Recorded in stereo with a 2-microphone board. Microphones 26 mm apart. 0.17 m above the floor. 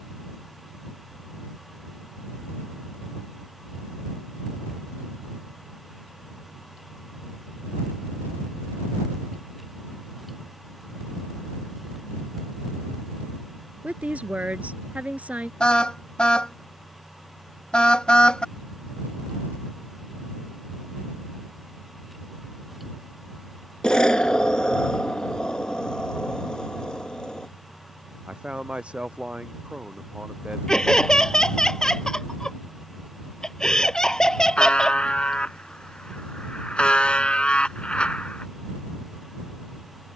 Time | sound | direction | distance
13.8 | a woman speaking | 60° right (ahead or behind) | ?
15.6 | a car horn | 30° left (ahead or behind) | ?
23.8 | an explosion | 30° left (ahead or behind) | ?
28.3 | a man speaking | 45° right (ahead or behind) | ?
30.7 | laughter | 25° left (ahead or behind) | ?
34.6 | a buzzer | 40° left (ahead or behind) | ?